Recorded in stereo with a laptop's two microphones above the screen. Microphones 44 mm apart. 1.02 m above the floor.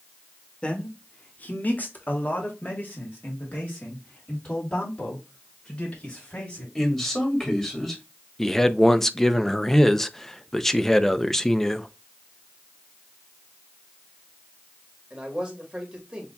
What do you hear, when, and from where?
0.6 s a man speaking: 20° left (ahead or behind), 1.0 m; by 6.7 s 35° left (ahead or behind), 4.5 m
6.8 s a man speaking: 15° left (ahead or behind), 2.5 m
8.4 s a man speaking: 5° left (ahead or behind), 0.6 m
15.1 s a man speaking: 25° right (ahead or behind), 1.6 m